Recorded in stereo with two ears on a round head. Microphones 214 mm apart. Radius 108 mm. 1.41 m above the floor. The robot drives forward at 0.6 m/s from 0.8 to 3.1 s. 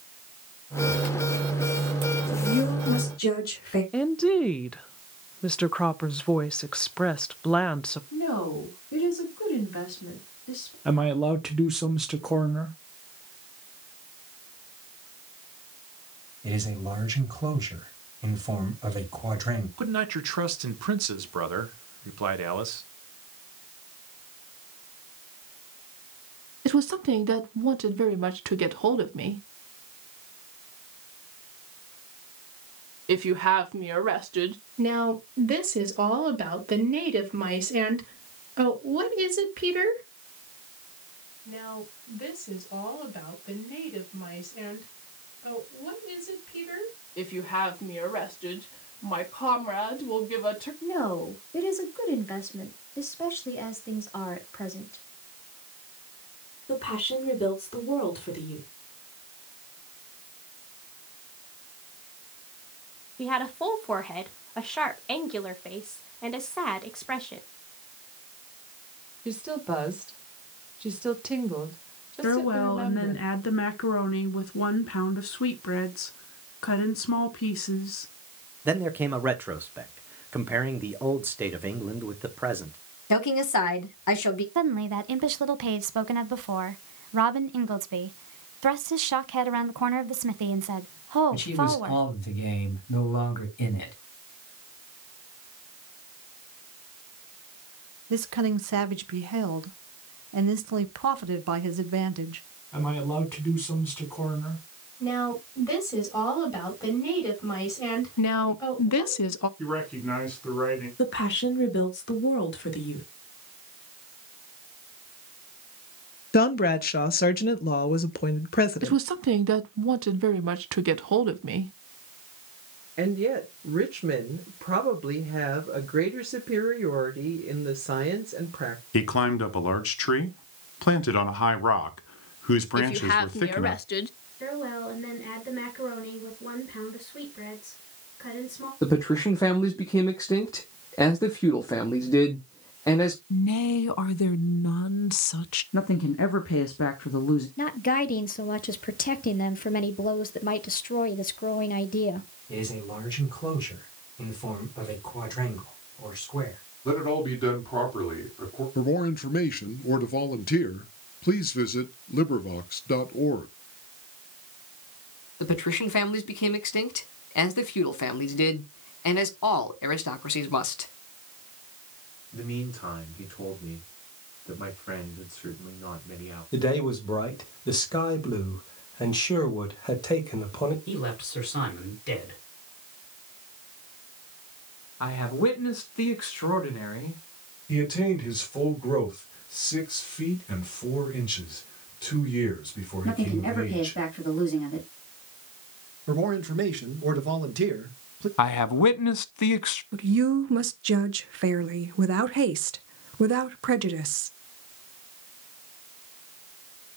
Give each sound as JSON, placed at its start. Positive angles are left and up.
{"t": 2.3, "sound": "a woman speaking", "side_deg": 35, "distance_m": 6.0}
{"t": 3.9, "sound": "a woman speaking", "side_deg": 5, "distance_m": 0.5}
{"t": 8.1, "sound": "a woman speaking", "side_deg": 65, "distance_m": 3.0}
{"t": 10.8, "sound": "a man speaking", "side_deg": 0, "distance_m": 0.9}
{"t": 16.4, "sound": "a man speaking", "side_deg": -15, "distance_m": 3.5}
{"t": 19.8, "sound": "a man speaking", "side_deg": -75, "distance_m": 1.2}
{"t": 26.6, "sound": "a woman speaking", "side_deg": -55, "distance_m": 0.9}
{"t": 33.1, "sound": "a woman speaking", "side_deg": -60, "distance_m": 0.8}
{"t": 34.8, "sound": "a woman speaking", "side_deg": -35, "distance_m": 3.0}
{"t": 41.5, "sound": "a woman speaking", "side_deg": 35, "distance_m": 6.0}
{"t": 47.2, "sound": "a woman speaking", "side_deg": 20, "distance_m": 2.5}
{"t": 50.8, "sound": "a woman speaking", "side_deg": 10, "distance_m": 2.5}
{"t": 56.7, "sound": "a woman speaking", "side_deg": 25, "distance_m": 5.5}
{"t": 63.2, "sound": "a woman speaking", "side_deg": 5, "distance_m": 1.7}
{"t": 69.2, "sound": "a woman speaking", "side_deg": -5, "distance_m": 1.8}
{"t": 72.2, "sound": "a woman speaking", "side_deg": 60, "distance_m": 1.0}
{"t": 78.7, "sound": "a man speaking", "side_deg": -10, "distance_m": 1.0}
{"t": 83.1, "sound": "a woman speaking", "side_deg": 80, "distance_m": 1.5}
{"t": 84.5, "sound": "a woman speaking", "side_deg": -80, "distance_m": 1.0}
{"t": 91.3, "sound": "a man speaking", "side_deg": 75, "distance_m": 3.0}
{"t": 98.1, "sound": "a woman speaking", "side_deg": -70, "distance_m": 1.2}
{"t": 102.7, "sound": "a man speaking", "side_deg": 10, "distance_m": 5.0}
{"t": 105.0, "sound": "a woman speaking", "side_deg": 15, "distance_m": 5.5}
{"t": 108.2, "sound": "a woman speaking", "side_deg": 75, "distance_m": 0.8}
{"t": 109.6, "sound": "a man speaking", "side_deg": 5, "distance_m": 5.0}
{"t": 111.0, "sound": "a woman speaking", "side_deg": 45, "distance_m": 1.9}
{"t": 116.3, "sound": "a woman speaking", "side_deg": 35, "distance_m": 0.8}
{"t": 118.8, "sound": "a woman speaking", "side_deg": -60, "distance_m": 0.8}
{"t": 123.0, "sound": "a woman speaking", "side_deg": -40, "distance_m": 1.5}
{"t": 128.9, "sound": "a man speaking", "side_deg": 60, "distance_m": 1.1}
{"t": 132.8, "sound": "a woman speaking", "side_deg": 40, "distance_m": 0.5}
{"t": 134.4, "sound": "a woman speaking", "side_deg": 40, "distance_m": 6.5}
{"t": 138.8, "sound": "a man speaking", "side_deg": 15, "distance_m": 1.0}
{"t": 143.3, "sound": "a woman speaking", "side_deg": 75, "distance_m": 0.6}
{"t": 145.7, "sound": "a woman speaking", "side_deg": 55, "distance_m": 0.8}
{"t": 147.6, "sound": "a woman speaking", "side_deg": 35, "distance_m": 1.0}
{"t": 152.5, "sound": "a man speaking", "side_deg": 20, "distance_m": 5.0}
{"t": 156.8, "sound": "a man speaking", "side_deg": 20, "distance_m": 4.5}
{"t": 158.8, "sound": "a man speaking", "side_deg": 35, "distance_m": 0.8}
{"t": 165.4, "sound": "a man speaking", "side_deg": 80, "distance_m": 1.2}
{"t": 172.3, "sound": "a man speaking", "side_deg": 30, "distance_m": 6.0}
{"t": 176.5, "sound": "a man speaking", "side_deg": 20, "distance_m": 2.0}
{"t": 180.9, "sound": "a man speaking", "side_deg": 40, "distance_m": 4.0}
{"t": 185.0, "sound": "a man speaking", "side_deg": 65, "distance_m": 1.8}
{"t": 187.7, "sound": "a man speaking", "side_deg": 20, "distance_m": 5.5}
{"t": 193.0, "sound": "a woman speaking", "side_deg": 30, "distance_m": 6.5}
{"t": 196.1, "sound": "a man speaking", "side_deg": -50, "distance_m": 1.7}
{"t": 198.4, "sound": "a man speaking", "side_deg": 85, "distance_m": 0.7}
{"t": 199.9, "sound": "a woman speaking", "side_deg": -50, "distance_m": 0.9}